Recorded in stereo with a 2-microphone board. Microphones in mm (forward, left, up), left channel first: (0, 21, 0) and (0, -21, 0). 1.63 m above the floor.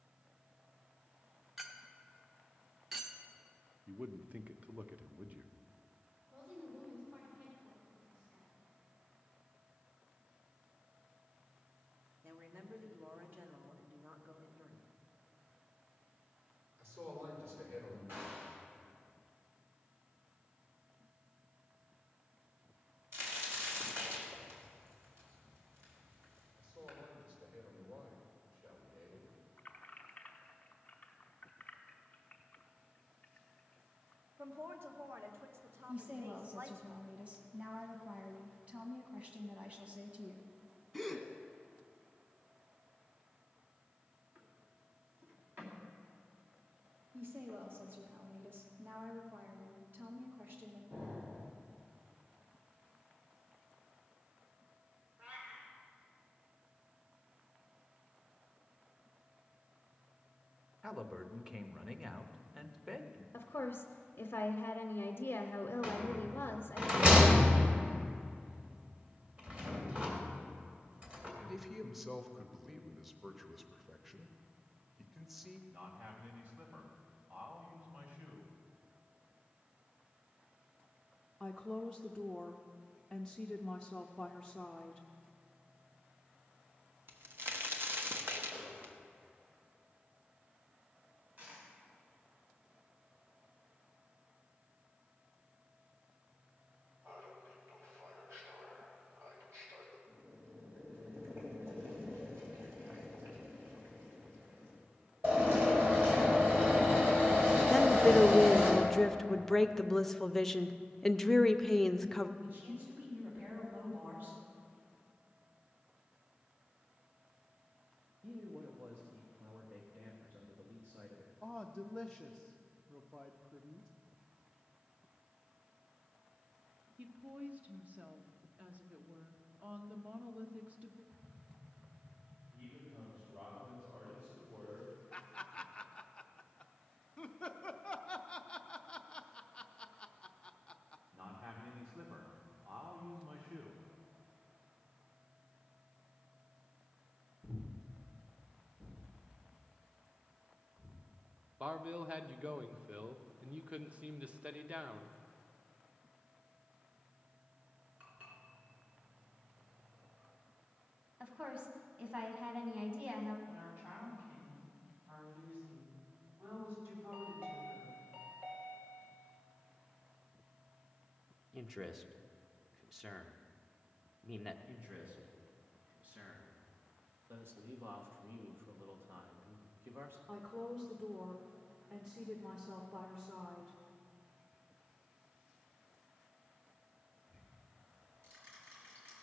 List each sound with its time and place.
1.6 s a clink: 5° right (ahead or behind), 0.9 m
3.9 s a man speaking: 40° right (ahead or behind), 0.6 m
6.3 s a woman speaking: 50° right (ahead or behind), 3.5 m
12.2 s a woman speaking: 55° right (ahead or behind), 1.5 m
16.8 s a man speaking: 75° right (ahead or behind), 5 m
18.1 s a gunshot: 70° right (ahead or behind), 5 m
23.1 s a crack: 70° right (ahead or behind), 2.5 m
26.6 s a man speaking: 55° right (ahead or behind), 4.5 m
29.6 s keys jangling: 40° left (ahead or behind), 0.9 m
34.4 s a woman speaking: 70° right (ahead or behind), 1.1 m
35.9 s a woman speaking: 35° right (ahead or behind), 1.6 m
40.9 s a gasp: 5° right (ahead or behind), 1.2 m
44.4 s a drawer: 55° right (ahead or behind), 2 m
47.1 s a woman speaking: 60° right (ahead or behind), 1.5 m
50.9 s an explosion: 60° right (ahead or behind), 3 m
55.2 s a cat meowing: 35° right (ahead or behind), 2.5 m
60.8 s a man speaking: 15° right (ahead or behind), 0.8 m
63.3 s a woman speaking: 65° left (ahead or behind), 0.7 m
65.8 s a rattle: 40° right (ahead or behind), 3 m
71.4 s a man speaking: 5° right (ahead or behind), 0.8 m
75.7 s a man speaking: 50° right (ahead or behind), 2.5 m
81.4 s a woman speaking: 5° right (ahead or behind), 0.6 m
87.1 s a crack: 60° right (ahead or behind), 0.9 m
88.5 s a snare drum: 60° right (ahead or behind), 5.5 m
91.4 s a dropped coin: 50° right (ahead or behind), 4.5 m
97.0 s laughter: 85° right, 4 m
100.1 s boiling: 80° right, 3 m
105.2 s a drill: 65° right (ahead or behind), 5.5 m
107.7 s a woman speaking: 10° left (ahead or behind), 0.5 m
112.4 s a man speaking: 60° right (ahead or behind), 5 m
118.2 s a man speaking: 60° right (ahead or behind), 1.1 m
121.4 s a man speaking: 10° right (ahead or behind), 0.6 m
127.0 s a woman speaking: 40° right (ahead or behind), 0.9 m
131.1 s tapping: 35° right (ahead or behind), 2.5 m
132.5 s a man speaking: 60° right (ahead or behind), 3.5 m
135.1 s laughter: 25° left (ahead or behind), 0.6 m
141.1 s a man speaking: 50° right (ahead or behind), 1.2 m
147.4 s breathing: 35° right (ahead or behind), 1.4 m
151.6 s a man speaking: 30° right (ahead or behind), 0.6 m
158.0 s dishes clattering: 45° right (ahead or behind), 3 m
161.2 s a woman speaking: 30° right (ahead or behind), 1.4 m
163.5 s a woman speaking: 60° right (ahead or behind), 5 m
167.1 s a chime: 40° right (ahead or behind), 2.5 m
171.5 s a man speaking: 10° right (ahead or behind), 0.6 m
174.7 s a man speaking: 40° right (ahead or behind), 2.5 m
177.3 s a man speaking: 70° right (ahead or behind), 1.4 m
180.3 s a woman speaking: 25° right (ahead or behind), 1.0 m
187.3 s ticking: 70° right (ahead or behind), 4.5 m